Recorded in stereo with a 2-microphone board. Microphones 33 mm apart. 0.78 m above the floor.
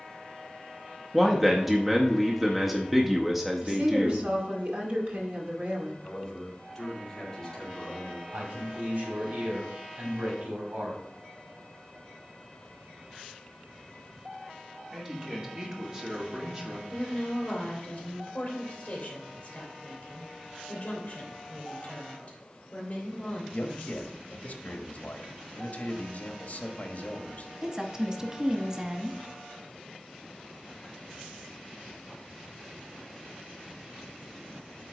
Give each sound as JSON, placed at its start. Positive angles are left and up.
{"t": 1.1, "sound": "a man speaking", "side_deg": -10, "distance_m": 0.7}
{"t": 3.6, "sound": "a woman speaking", "side_deg": -50, "distance_m": 1.9}
{"t": 6.0, "sound": "a man speaking", "side_deg": 10, "distance_m": 2.5}
{"t": 8.3, "sound": "a man speaking", "side_deg": -70, "distance_m": 4.0}
{"t": 14.9, "sound": "a man speaking", "side_deg": -25, "distance_m": 1.9}
{"t": 16.9, "sound": "a woman speaking", "side_deg": 40, "distance_m": 3.0}
{"t": 23.5, "sound": "a man speaking", "side_deg": 50, "distance_m": 1.2}
{"t": 27.6, "sound": "a woman speaking", "side_deg": -20, "distance_m": 0.9}